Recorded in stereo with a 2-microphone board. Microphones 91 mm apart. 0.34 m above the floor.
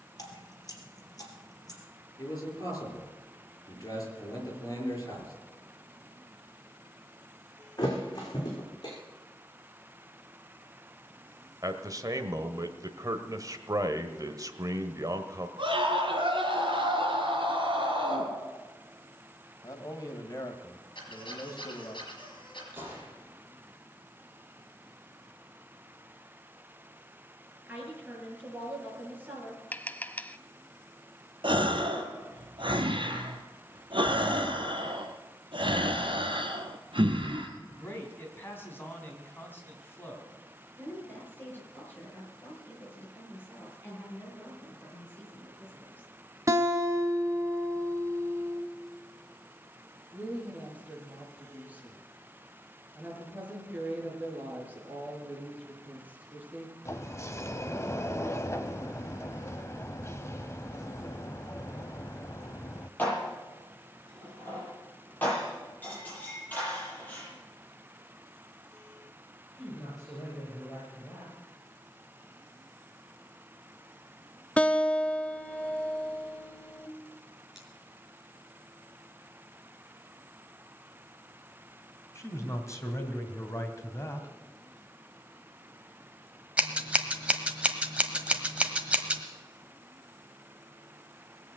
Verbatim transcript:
It was impossible. He dressed and went to Flander's house. At the same moment, the curtain of spray that screened the uncomfortable... Not only in America, but in most of the world. I determined to wall it up in the cellar. Great, it passes on in constant flow. Women at that stage of culture are well able to defend themselves and have no welcome for unseasonable visitors. Louis had answered not to do so, and at the present period of their lives, all ladies' requests were safe. She was not surrendering her right to that.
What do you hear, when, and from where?
0.2 s dripping: 40° left (ahead or behind), 3.5 m
2.2 s a man speaking: 40° left (ahead or behind), 7 m
7.8 s a thud: 45° left (ahead or behind), 6 m
11.6 s a man speaking: 40° right (ahead or behind), 1.4 m
15.6 s a scream: 65° right (ahead or behind), 3.5 m
19.6 s a man speaking: 45° left (ahead or behind), 1.9 m
20.9 s a squeak: 55° left (ahead or behind), 4.5 m
22.7 s a gunshot: 20° right (ahead or behind), 6 m
27.7 s a woman speaking: 20° right (ahead or behind), 6.5 m
29.7 s tapping: 20° left (ahead or behind), 0.6 m
31.4 s a gasp: 65° right (ahead or behind), 2.0 m
37.7 s a man speaking: 20° left (ahead or behind), 3.5 m
40.8 s a woman speaking: 20° left (ahead or behind), 7.5 m
46.5 s a guitar: 35° right (ahead or behind), 1.7 m
50.1 s a woman speaking: 20° right (ahead or behind), 7 m
56.9 s a sliding door: 30° left (ahead or behind), 0.8 m
63.0 s dishes clattering: 20° left (ahead or behind), 7.5 m
69.5 s a man speaking: 40° left (ahead or behind), 7.5 m
74.6 s a guitar: 15° left (ahead or behind), 0.8 m
77.5 s scissors: 5° right (ahead or behind), 6 m
82.2 s a man speaking: 35° left (ahead or behind), 2.5 m
86.6 s scissors: 10° right (ahead or behind), 1.4 m